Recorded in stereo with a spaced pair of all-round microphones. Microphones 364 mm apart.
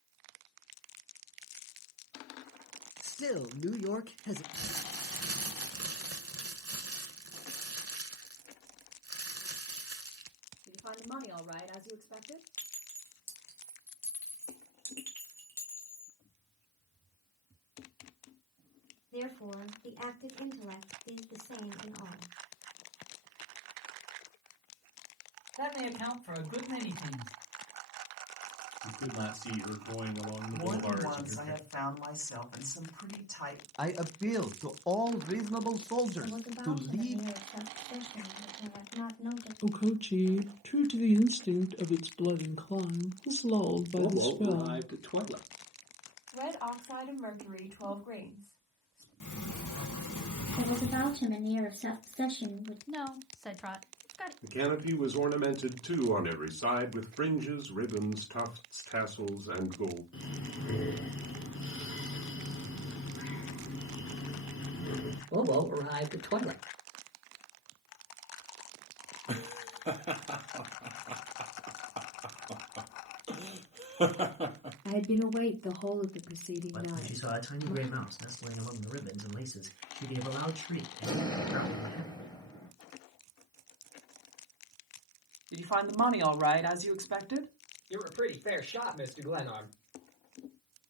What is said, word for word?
Still, New York has... Did you find the money all right, as you expected? Therefore, the active intellect is the same in all. That may account for a good many things. You could not see her going along the boulevard. More than once I have found myself in some pretty tight... I appeal to all reasonable soldiers to lead... Okochi, true to the instinct of its blood and climb, was lulled by Lobo the spell. Arrived at Twilight. Red oxide of mercury, twelve grains. There was about him an air of self-possession with... No, said Trot. The canopy was ornamented, too, on every side with fringes, ribbons, tufts, tassels, and gold. Bobo arrived at Twilight. I had been awake the whole of the preceding but night. When she saw a tiny grey mouse nestling among the ribbons and laces, she gave a loud shriek and sank the ground in her head. Did you find the money all right, as you expected? You were a pretty fair shot, Mister Glenarm.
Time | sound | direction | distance
3.0 | a man speaking | 35° left (ahead or behind) | 0.5 m
4.5 | crumpling | 40° right (ahead or behind) | 0.6 m
10.7 | a woman speaking | 45° left (ahead or behind) | 2.5 m
12.6 | a clink | 5° left (ahead or behind) | 1.3 m
19.1 | a woman speaking | 45° left (ahead or behind) | 1.4 m
25.6 | a man speaking | 65° left (ahead or behind) | 3.5 m
28.8 | a man speaking | 65° left (ahead or behind) | 2.5 m
30.5 | a woman speaking | 60° left (ahead or behind) | 3.5 m
33.8 | a man speaking | centre (ahead or behind) | 0.7 m
36.2 | a woman speaking | 10° left (ahead or behind) | 2.5 m
39.6 | a woman speaking | 20° left (ahead or behind) | 0.8 m
44.0 | a man speaking | 35° left (ahead or behind) | 1.6 m
46.3 | a woman speaking | 60° left (ahead or behind) | 3.5 m
49.2 | a sliding door | 50° left (ahead or behind) | 0.9 m
50.6 | a woman speaking | 25° left (ahead or behind) | 1.9 m
52.9 | a woman speaking | centre (ahead or behind) | 0.8 m
54.4 | a man speaking | 45° left (ahead or behind) | 2.0 m
60.1 | breathing | 35° left (ahead or behind) | 0.7 m
65.3 | a man speaking | 25° right (ahead or behind) | 1.1 m
69.3 | laughter | 15° right (ahead or behind) | 0.9 m
74.8 | a woman speaking | 40° left (ahead or behind) | 1.8 m
76.7 | a man speaking | 40° left (ahead or behind) | 1.5 m
81.0 | an explosion | 10° left (ahead or behind) | 0.7 m
85.5 | a woman speaking | 65° right (ahead or behind) | 0.9 m
87.9 | a man speaking | 30° left (ahead or behind) | 2.5 m